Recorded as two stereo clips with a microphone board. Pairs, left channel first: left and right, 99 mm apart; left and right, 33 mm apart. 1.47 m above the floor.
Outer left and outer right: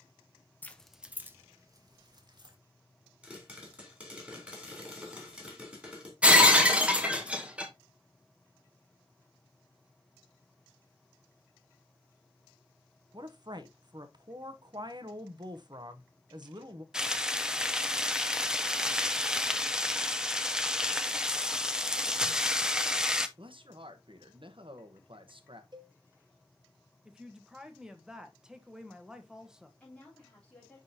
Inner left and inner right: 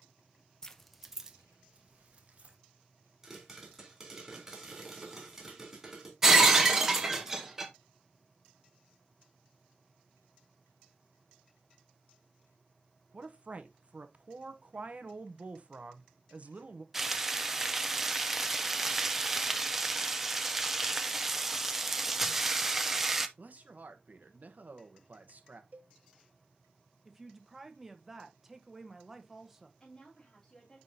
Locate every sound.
0.6 s keys jangling: 20° left (ahead or behind), 0.6 m; by 2.5 s 45° right (ahead or behind), 1.5 m
3.2 s a pop: 15° right (ahead or behind), 3 m
6.2 s breaking glass: 10° right (ahead or behind), 1.0 m
13.1 s a woman speaking: 45° right (ahead or behind), 0.7 m
16.9 s frying: 5° right (ahead or behind), 0.6 m
23.4 s a man speaking: 60° right (ahead or behind), 0.9 m
25.7 s a cowbell: 50° right (ahead or behind), 0.8 m
27.1 s a woman speaking: 5° right (ahead or behind), 1.1 m
29.8 s a woman speaking: 15° left (ahead or behind), 3 m